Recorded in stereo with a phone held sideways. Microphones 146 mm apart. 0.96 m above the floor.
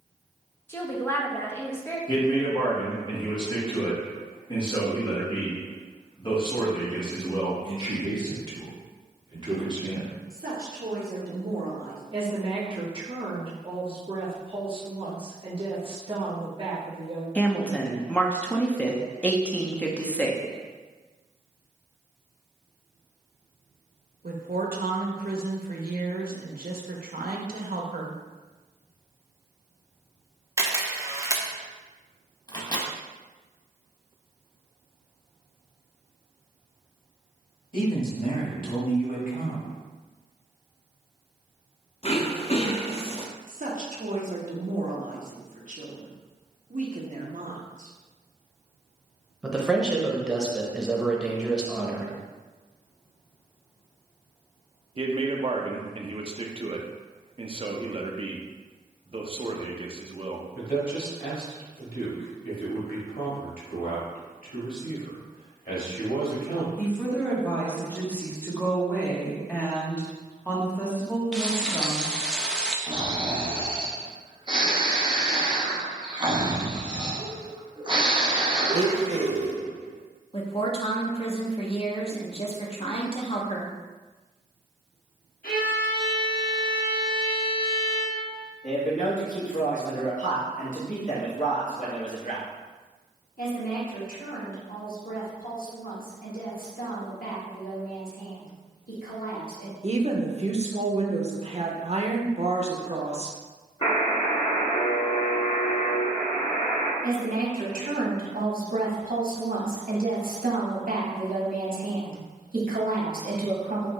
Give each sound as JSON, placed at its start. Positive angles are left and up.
{"t": 0.7, "sound": "a woman speaking", "side_deg": 15, "distance_m": 0.9}
{"t": 2.1, "sound": "a man speaking", "side_deg": 35, "distance_m": 1.2}
{"t": 7.6, "sound": "a man speaking", "side_deg": -30, "distance_m": 2.0}
{"t": 10.3, "sound": "a woman speaking", "side_deg": -80, "distance_m": 1.9}
{"t": 12.1, "sound": "a woman speaking", "side_deg": -30, "distance_m": 2.0}
{"t": 17.4, "sound": "a woman speaking", "side_deg": 10, "distance_m": 0.6}
{"t": 24.2, "sound": "a woman speaking", "side_deg": -75, "distance_m": 0.8}
{"t": 30.6, "sound": "a camera shutter", "side_deg": -20, "distance_m": 0.7}
{"t": 32.5, "sound": "a microwave", "side_deg": 25, "distance_m": 0.7}
{"t": 37.7, "sound": "a man speaking", "side_deg": 65, "distance_m": 1.8}
{"t": 42.0, "sound": "throat clearing", "side_deg": 40, "distance_m": 0.5}
{"t": 43.5, "sound": "a woman speaking", "side_deg": -60, "distance_m": 1.0}
{"t": 49.4, "sound": "a man speaking", "side_deg": -5, "distance_m": 0.8}
{"t": 55.0, "sound": "a man speaking", "side_deg": -40, "distance_m": 0.6}
{"t": 60.5, "sound": "a man speaking", "side_deg": 70, "distance_m": 2.0}
{"t": 66.8, "sound": "a woman speaking", "side_deg": 10, "distance_m": 1.6}
{"t": 71.3, "sound": "frying", "side_deg": 5, "distance_m": 0.6}
{"t": 72.9, "sound": "snoring", "side_deg": -30, "distance_m": 1.0}
{"t": 78.7, "sound": "a blender", "side_deg": -45, "distance_m": 0.7}
{"t": 80.3, "sound": "a woman speaking", "side_deg": 40, "distance_m": 0.7}
{"t": 85.4, "sound": "a violin", "side_deg": 80, "distance_m": 1.1}
{"t": 88.6, "sound": "a man speaking", "side_deg": 55, "distance_m": 1.8}
{"t": 93.4, "sound": "a woman speaking", "side_deg": 70, "distance_m": 1.6}
{"t": 99.8, "sound": "a woman speaking", "side_deg": -45, "distance_m": 0.7}
{"t": 103.8, "sound": "a buzzer", "side_deg": 40, "distance_m": 1.1}
{"t": 107.0, "sound": "a woman speaking", "side_deg": -70, "distance_m": 1.5}